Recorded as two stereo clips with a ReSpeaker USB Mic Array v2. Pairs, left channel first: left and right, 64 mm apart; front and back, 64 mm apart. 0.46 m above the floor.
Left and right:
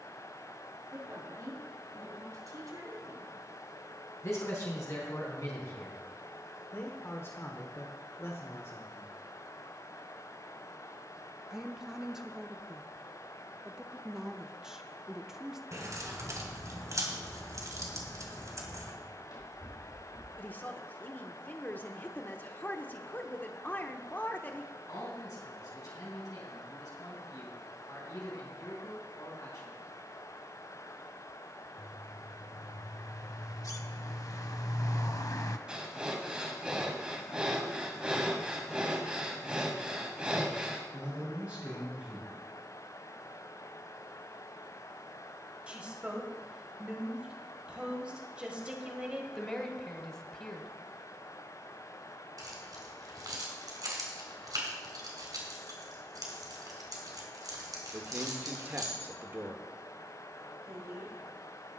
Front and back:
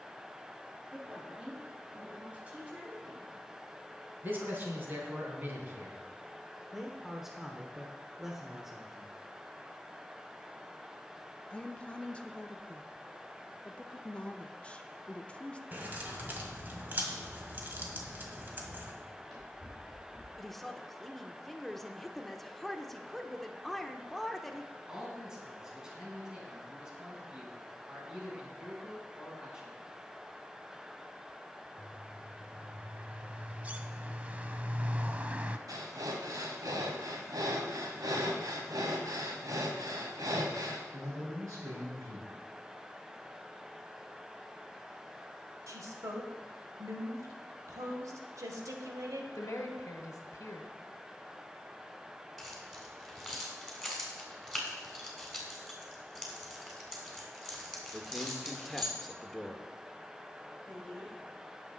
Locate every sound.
0.9 s a woman speaking: 110° right, 4 m
4.2 s a man speaking: 120° left, 3.5 m
6.7 s a man speaking: 100° left, 1.2 m
11.5 s a woman speaking: 25° right, 0.7 m
15.7 s keys jangling: 120° right, 1.8 m
19.0 s running footsteps: 85° left, 5 m; by 20.3 s 95° left, 5 m
20.4 s a woman speaking: 85° left, 0.8 m
24.9 s a man speaking: 100° left, 3.5 m
31.8 s a bird: 115° left, 0.7 m
35.7 s breathing: 165° right, 1.7 m
40.9 s a man speaking: 155° right, 5 m
45.7 s a woman speaking: 160° right, 2 m
49.4 s a woman speaking: 10° left, 1.3 m
52.4 s keys jangling: 90° right, 3 m
57.9 s a man speaking: 85° right, 1.2 m
60.7 s a woman speaking: 80° right, 1.9 m